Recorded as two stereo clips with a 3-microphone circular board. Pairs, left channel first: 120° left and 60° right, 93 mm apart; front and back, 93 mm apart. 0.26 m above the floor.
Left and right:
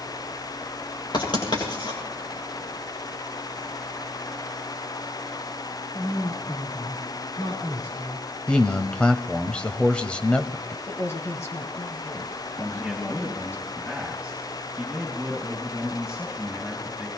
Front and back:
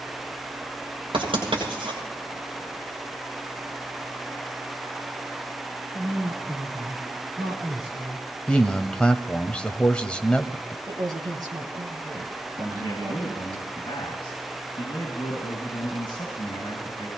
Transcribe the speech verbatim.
Being on platforms, the horses never. But there's a big small thing here. Don't forget one other thing, bats. He did do it with his own something like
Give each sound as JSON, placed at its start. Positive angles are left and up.
{"t": 1.1, "sound": "writing", "azimuth_deg": 155, "distance_m": 8.0}
{"t": 5.9, "sound": "a woman speaking", "azimuth_deg": 155, "distance_m": 5.5}
{"t": 8.5, "sound": "a man speaking", "azimuth_deg": 60, "distance_m": 1.0}
{"t": 10.9, "sound": "a man speaking", "azimuth_deg": 170, "distance_m": 2.0}
{"t": 12.6, "sound": "a man speaking", "azimuth_deg": 25, "distance_m": 3.5}